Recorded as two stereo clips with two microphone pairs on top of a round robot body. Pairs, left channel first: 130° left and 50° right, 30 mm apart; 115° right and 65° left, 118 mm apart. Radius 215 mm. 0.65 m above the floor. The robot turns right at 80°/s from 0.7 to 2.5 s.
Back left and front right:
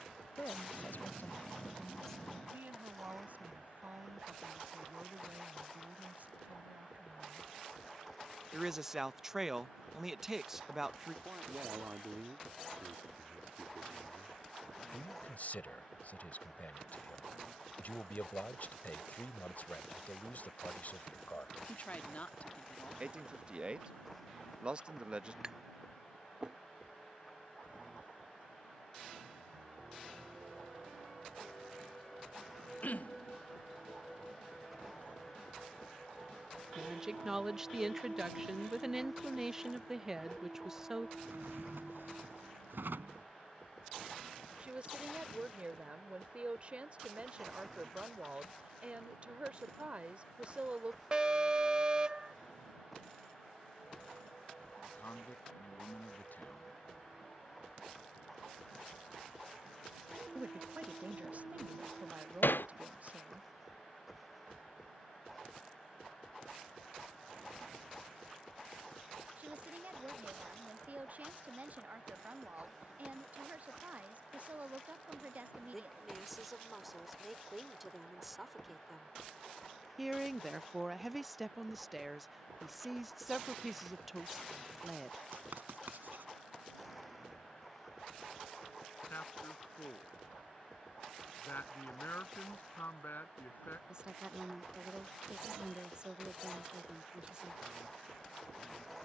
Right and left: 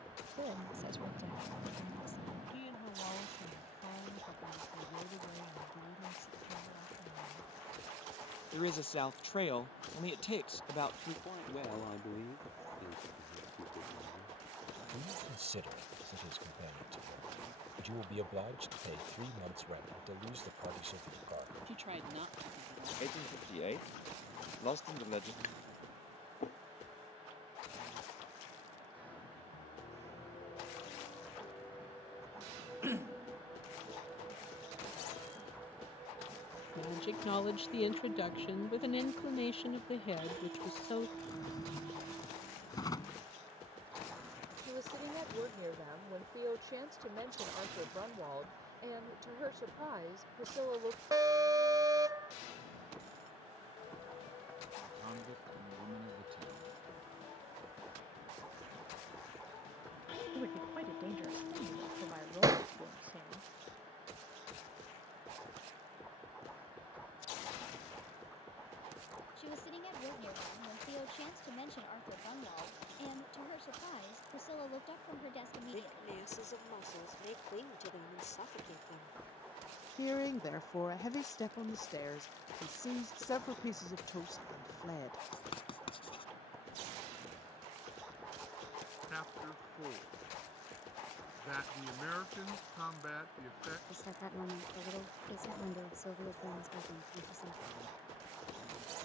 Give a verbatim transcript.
对，小时候很很急，因为他挖我想通他不是說有的人用古董漆黑挖坑嗎？ There is a south trail, only it takes about three... Quite well, I believe. If perhaps you didn't know. Do you consider, said his companion to him, that you will be obliged to pay three months' rent or to lose the frontage of your car? He tried not to giggle. eighteen fifty-eight. Lost in the legend. Madge acknowledged the introduction with an inclination of the head which was so... She was sitting at work near them when Theo chanced to mention Arthur Brunwald, and, to her surprise, Priscilla looked... Convict and woman of the town. It would be quite a dangerous thing, you know, for my romance being seen. She was sitting at work near them when Theo chanced to mention Arthur Brunwald, and, to her surprise, Priscilla looked up from her desk immediately. Thick maces of muscles may cling to them and suffocate them. Hearing, therefore, a heavy step on the stairs, he seized several pieces of toast and fled. Chapter four. That the Americans combat the effects... Just at that moment, the little case of wonder Sylvia Jones opened and she said...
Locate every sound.
0.4 s a woman speaking: 95° left; by 2.4 s 130° right
2.5 s a woman speaking: 80° right
8.5 s a man speaking: 125° right
11.2 s a man speaking: 85° right
14.9 s a man speaking: 95° left
21.7 s a woman speaking: 90° left
23.0 s a man speaking: 105° right
25.4 s tapping: 115° right
29.5 s a piano: 85° right
32.8 s throat clearing: 130° left
36.8 s a woman speaking: 120° right
41.2 s a drawer: 55° right
44.6 s a woman speaking: 5° left
51.1 s an alarm: 15° left
54.8 s a man speaking: 110° left
60.4 s a woman speaking: 10° right
62.4 s hammering: 130° left
69.4 s a woman speaking: 80° right
75.7 s a woman speaking: 135° right
80.0 s a woman speaking: 145° right
85.3 s writing: 70° right
89.1 s a man speaking: 155° left
93.9 s a woman speaking: 70° right